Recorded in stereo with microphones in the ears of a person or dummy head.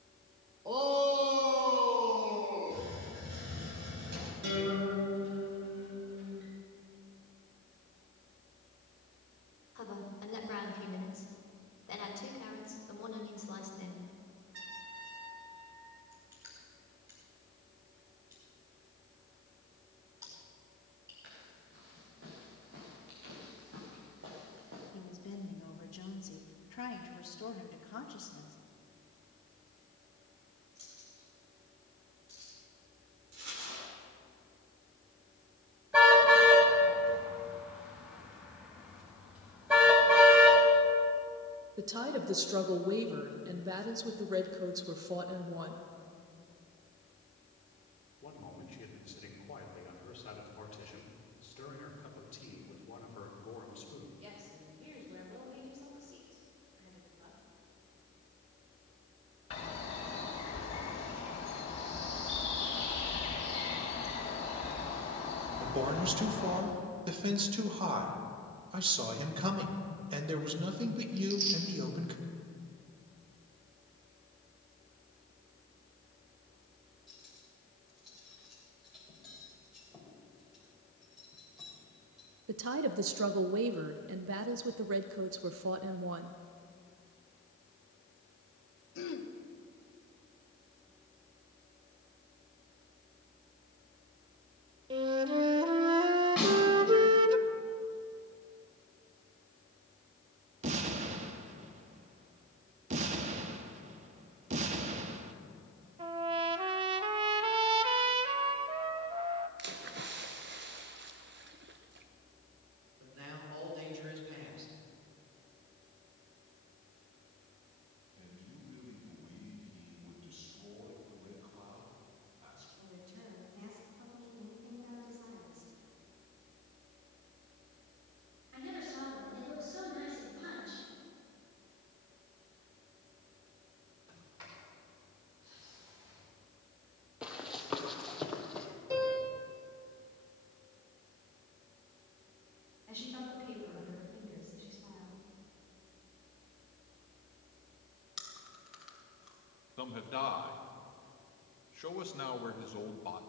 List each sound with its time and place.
0.7 s a shout: 15° right (ahead or behind), 1.5 m; by 2.9 s 70° right (ahead or behind), 3.5 m
2.7 s a hiss: 65° right (ahead or behind), 6 m
4.4 s a guitar: 75° right (ahead or behind), 8.5 m
9.8 s a woman speaking: 60° left (ahead or behind), 3 m
14.5 s a trumpet: 70° right (ahead or behind), 2.5 m
16.1 s crushing: 15° right (ahead or behind), 4.5 m
21.2 s footsteps: 75° right (ahead or behind), 7 m; by 24.8 s 80° right, 5.5 m
24.9 s a woman speaking: 70° left (ahead or behind), 1.8 m
30.8 s keys jangling: 35° right (ahead or behind), 5 m
33.3 s crumpling: 60° right (ahead or behind), 2.5 m
35.9 s a car horn: 10° right (ahead or behind), 4 m
41.8 s a woman speaking: 20° right (ahead or behind), 1.0 m
48.2 s a man speaking: 35° left (ahead or behind), 2.5 m
54.2 s a woman speaking: 35° right (ahead or behind), 4.5 m
59.5 s a bird: 35° left (ahead or behind), 4 m
65.6 s a man speaking: 30° right (ahead or behind), 1.7 m
71.2 s tearing paper: 45° right (ahead or behind), 2.5 m
77.1 s cutlery clinking: centre (ahead or behind), 3.5 m
82.5 s a woman speaking: 75° right (ahead or behind), 0.6 m
89.0 s throat clearing: 80° left, 1.4 m
94.9 s a flute: 25° right (ahead or behind), 0.6 m
96.4 s a snare drum: 5° right (ahead or behind), 7 m
100.6 s an explosion: 40° right (ahead or behind), 1.0 m
106.0 s a trumpet: 30° right (ahead or behind), 0.7 m
109.6 s a splash: 50° right (ahead or behind), 0.9 m
113.0 s a man speaking: 80° right, 4 m
118.2 s a man speaking: 35° right (ahead or behind), 4.5 m
122.8 s a woman speaking: 75° right (ahead or behind), 3 m
128.5 s a woman speaking: 85° right, 4.5 m
134.1 s a sliding door: 25° right (ahead or behind), 4.5 m
137.2 s running footsteps: 10° right (ahead or behind), 1.8 m; by 138.7 s 5° left (ahead or behind), 2.5 m
138.9 s a piano: 15° right (ahead or behind), 4.5 m
142.9 s a woman speaking: 15° right (ahead or behind), 8 m
148.2 s chewing: centre (ahead or behind), 3 m
149.8 s a man speaking: 45° left (ahead or behind), 1.3 m